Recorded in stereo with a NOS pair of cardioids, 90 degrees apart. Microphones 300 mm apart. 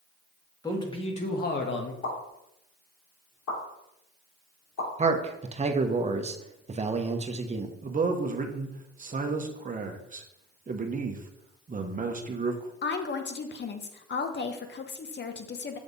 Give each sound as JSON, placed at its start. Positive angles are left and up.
{"t": 0.6, "sound": "a man speaking", "azimuth_deg": 10, "distance_m": 1.6}
{"t": 2.0, "sound": "a pop", "azimuth_deg": 60, "distance_m": 3.5}
{"t": 5.0, "sound": "a man speaking", "azimuth_deg": -25, "distance_m": 0.9}
{"t": 7.8, "sound": "a man speaking", "azimuth_deg": -30, "distance_m": 1.0}
{"t": 12.8, "sound": "a woman speaking", "azimuth_deg": 40, "distance_m": 0.9}